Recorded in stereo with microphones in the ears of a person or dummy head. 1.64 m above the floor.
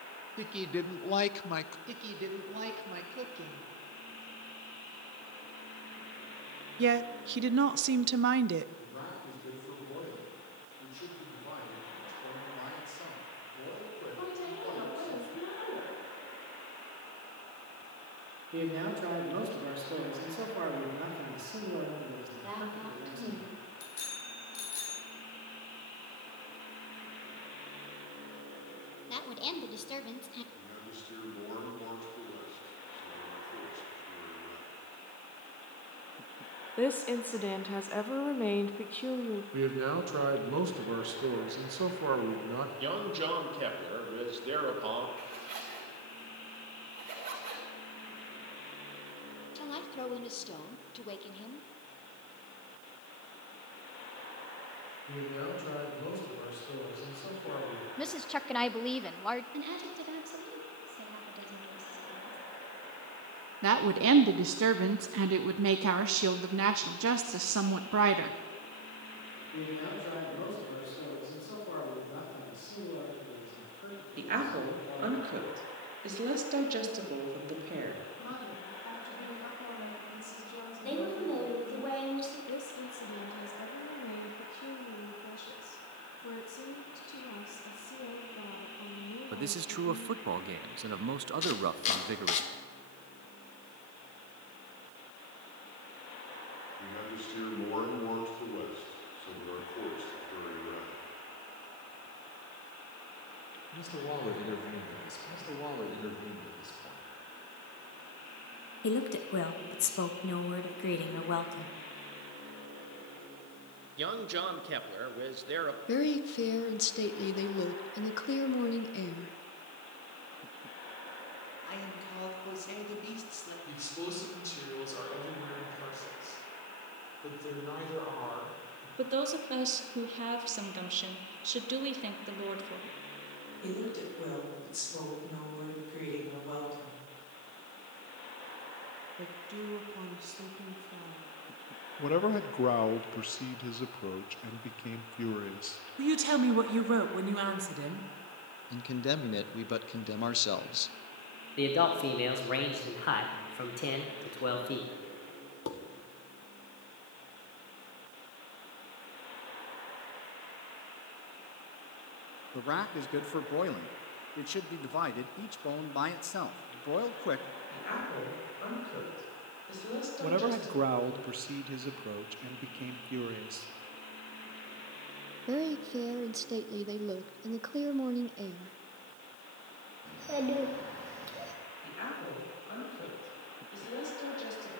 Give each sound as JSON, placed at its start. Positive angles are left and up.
{"t": 0.4, "sound": "a woman speaking", "side_deg": -10, "distance_m": 1.0}
{"t": 1.9, "sound": "a woman speaking", "side_deg": -35, "distance_m": 2.5}
{"t": 6.8, "sound": "a woman speaking", "side_deg": -55, "distance_m": 0.6}
{"t": 8.8, "sound": "a man speaking", "side_deg": 65, "distance_m": 4.5}
{"t": 14.2, "sound": "a woman speaking", "side_deg": 85, "distance_m": 6.0}
{"t": 18.5, "sound": "a man speaking", "side_deg": -45, "distance_m": 3.0}
{"t": 22.4, "sound": "a woman speaking", "side_deg": 0, "distance_m": 5.5}
{"t": 23.8, "sound": "a bicycle bell", "side_deg": 40, "distance_m": 5.0}
{"t": 29.1, "sound": "a woman speaking", "side_deg": 25, "distance_m": 1.6}
{"t": 30.6, "sound": "a man speaking", "side_deg": 40, "distance_m": 5.0}
{"t": 36.8, "sound": "a woman speaking", "side_deg": 5, "distance_m": 0.8}
{"t": 39.5, "sound": "a man speaking", "side_deg": -70, "distance_m": 1.8}
{"t": 42.8, "sound": "a man speaking", "side_deg": -25, "distance_m": 3.0}
{"t": 45.2, "sound": "a zipper", "side_deg": -45, "distance_m": 3.0}
{"t": 49.5, "sound": "a woman speaking", "side_deg": 30, "distance_m": 1.3}
{"t": 55.1, "sound": "a man speaking", "side_deg": 50, "distance_m": 4.5}
{"t": 58.0, "sound": "a woman speaking", "side_deg": 0, "distance_m": 0.6}
{"t": 59.5, "sound": "a woman speaking", "side_deg": -50, "distance_m": 2.5}
{"t": 63.6, "sound": "a woman speaking", "side_deg": -70, "distance_m": 0.8}
{"t": 69.5, "sound": "a man speaking", "side_deg": 55, "distance_m": 4.5}
{"t": 74.2, "sound": "a woman speaking", "side_deg": -40, "distance_m": 3.0}
{"t": 78.2, "sound": "a woman speaking", "side_deg": 75, "distance_m": 5.0}
{"t": 80.8, "sound": "a woman speaking", "side_deg": 10, "distance_m": 6.0}
{"t": 82.5, "sound": "a woman speaking", "side_deg": 80, "distance_m": 1.6}
{"t": 89.3, "sound": "a man speaking", "side_deg": -55, "distance_m": 0.5}
{"t": 91.4, "sound": "chopping", "side_deg": 35, "distance_m": 1.9}
{"t": 96.8, "sound": "a man speaking", "side_deg": 35, "distance_m": 3.5}
{"t": 103.7, "sound": "a man speaking", "side_deg": 45, "distance_m": 2.0}
{"t": 105.3, "sound": "a man speaking", "side_deg": 15, "distance_m": 2.5}
{"t": 108.8, "sound": "a woman speaking", "side_deg": 55, "distance_m": 1.8}
{"t": 114.0, "sound": "a man speaking", "side_deg": -55, "distance_m": 1.3}
{"t": 115.9, "sound": "a woman speaking", "side_deg": 60, "distance_m": 1.4}
{"t": 121.6, "sound": "a man speaking", "side_deg": 60, "distance_m": 4.0}
{"t": 123.7, "sound": "a man speaking", "side_deg": 15, "distance_m": 5.0}
{"t": 129.0, "sound": "a woman speaking", "side_deg": -35, "distance_m": 1.7}
{"t": 133.6, "sound": "a woman speaking", "side_deg": 45, "distance_m": 8.0}
{"t": 139.2, "sound": "a woman speaking", "side_deg": -35, "distance_m": 1.5}
{"t": 142.0, "sound": "a man speaking", "side_deg": 40, "distance_m": 0.8}
{"t": 146.0, "sound": "a woman speaking", "side_deg": -60, "distance_m": 1.3}
{"t": 148.7, "sound": "a man speaking", "side_deg": 65, "distance_m": 0.7}
{"t": 151.6, "sound": "a man speaking", "side_deg": 45, "distance_m": 1.6}
{"t": 155.7, "sound": "dishes clattering", "side_deg": 55, "distance_m": 1.2}
{"t": 162.5, "sound": "a man speaking", "side_deg": 60, "distance_m": 0.9}
{"t": 167.7, "sound": "a woman speaking", "side_deg": 45, "distance_m": 6.5}
{"t": 170.2, "sound": "a man speaking", "side_deg": -45, "distance_m": 0.9}
{"t": 175.5, "sound": "a woman speaking", "side_deg": -15, "distance_m": 0.6}
{"t": 180.1, "sound": "a child speaking", "side_deg": -10, "distance_m": 2.5}
{"t": 181.8, "sound": "a woman speaking", "side_deg": 45, "distance_m": 9.0}